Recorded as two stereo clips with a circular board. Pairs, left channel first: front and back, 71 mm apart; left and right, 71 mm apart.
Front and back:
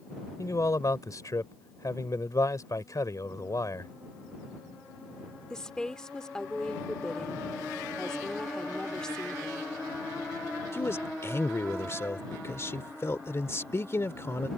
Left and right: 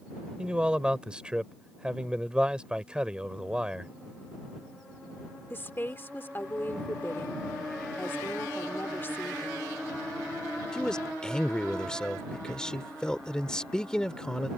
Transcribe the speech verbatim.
He knew all about this trip, having been advised by Cuddy over the wire. His face was ugly and forbidding, as Eric had never seen him. She was angry with herself because she felt that in speaking of Connor,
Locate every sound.
0.4 s a man speaking: 15° right
5.5 s a woman speaking: 70° left
10.7 s a man speaking: 15° left